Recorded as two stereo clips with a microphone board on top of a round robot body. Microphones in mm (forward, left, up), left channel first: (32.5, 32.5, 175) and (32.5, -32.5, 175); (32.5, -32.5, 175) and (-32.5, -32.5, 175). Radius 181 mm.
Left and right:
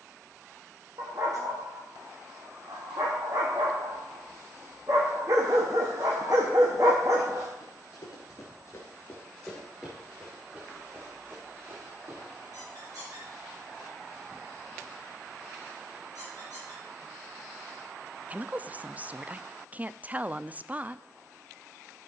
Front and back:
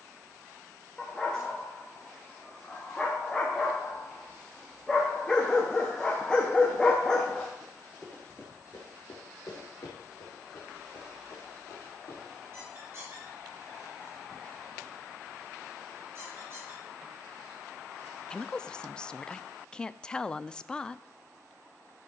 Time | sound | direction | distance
1.0 | a dog barking | 70° right | 0.6 m
7.6 | running footsteps | 90° left | 1.7 m
12.5 | a squeak | 130° right | 4.5 m
18.3 | a woman speaking | 60° right | 0.6 m